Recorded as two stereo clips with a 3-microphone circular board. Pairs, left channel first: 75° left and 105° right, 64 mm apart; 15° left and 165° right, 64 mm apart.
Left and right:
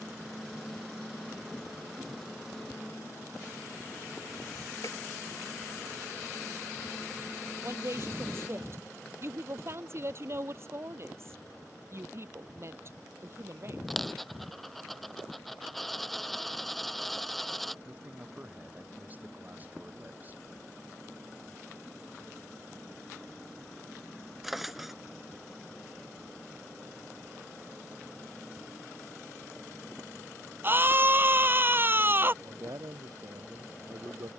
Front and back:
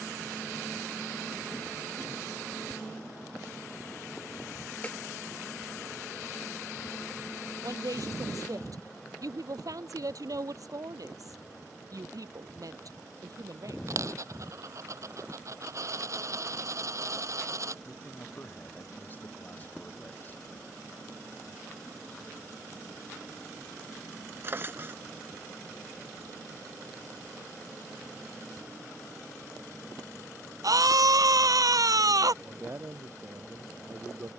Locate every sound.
4.8 s a snare drum: 80° left
7.6 s a woman speaking: 145° right
13.9 s a dropped coin: 160° left
17.9 s a man speaking: 45° right
24.4 s a drawer: 170° left
30.6 s a scream: 155° right
32.4 s a man speaking: 120° right